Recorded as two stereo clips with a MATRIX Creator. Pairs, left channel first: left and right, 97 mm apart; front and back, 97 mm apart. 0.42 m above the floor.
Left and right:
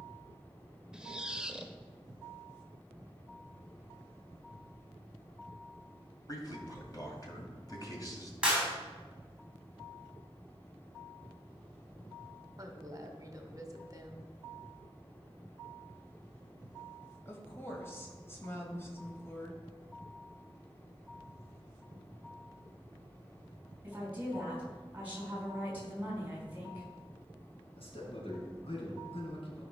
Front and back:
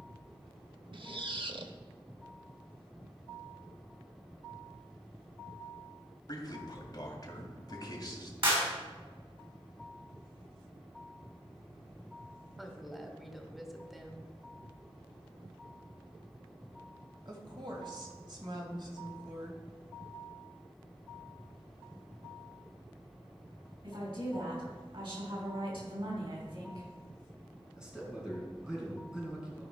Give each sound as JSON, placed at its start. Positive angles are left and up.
{"t": 0.9, "sound": "a squeak", "azimuth_deg": -170, "distance_m": 0.6}
{"t": 6.3, "sound": "a man speaking", "azimuth_deg": 45, "distance_m": 2.0}
{"t": 8.4, "sound": "a clap", "azimuth_deg": -170, "distance_m": 3.0}
{"t": 12.6, "sound": "a woman speaking", "azimuth_deg": -90, "distance_m": 1.1}
{"t": 17.2, "sound": "a woman speaking", "azimuth_deg": 150, "distance_m": 1.8}
{"t": 23.8, "sound": "a woman speaking", "azimuth_deg": -160, "distance_m": 4.0}
{"t": 27.8, "sound": "a man speaking", "azimuth_deg": 100, "distance_m": 3.5}